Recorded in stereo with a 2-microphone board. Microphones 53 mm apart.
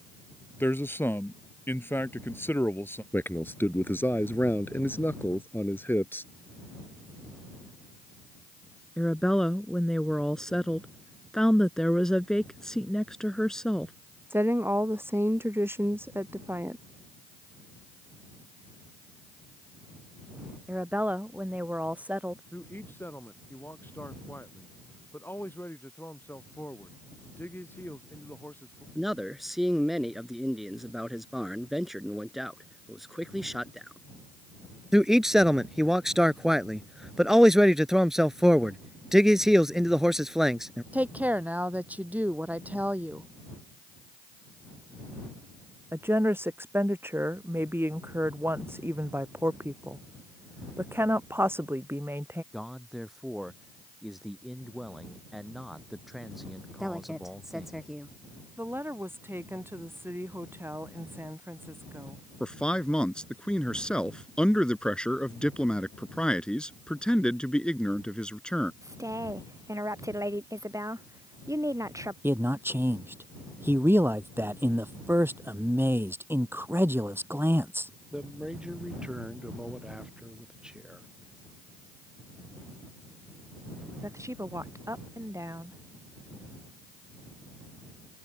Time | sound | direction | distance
0.6 | a man speaking | 45° left (ahead or behind) | ?
3.1 | a man speaking | 40° left (ahead or behind) | ?
9.0 | a woman speaking | 10° left (ahead or behind) | ?
14.3 | a woman speaking | 45° right (ahead or behind) | ?
20.7 | a woman speaking | 30° right (ahead or behind) | ?
22.5 | a man speaking | 45° left (ahead or behind) | ?
28.9 | a man speaking | 5° right (ahead or behind) | ?
34.9 | a man speaking | 10° right (ahead or behind) | ?
40.9 | a woman speaking | 30° right (ahead or behind) | ?
45.9 | a woman speaking | 45° right (ahead or behind) | ?
52.5 | a man speaking | 5° right (ahead or behind) | ?
56.8 | a woman speaking | 5° right (ahead or behind) | ?
58.6 | a woman speaking | 45° right (ahead or behind) | ?
62.4 | a man speaking | 15° left (ahead or behind) | ?
68.8 | a woman speaking | 85° right | ?
72.2 | a man speaking | 45° right (ahead or behind) | ?
78.1 | a man speaking | 15° right (ahead or behind) | ?
84.0 | a woman speaking | 70° right (ahead or behind) | ?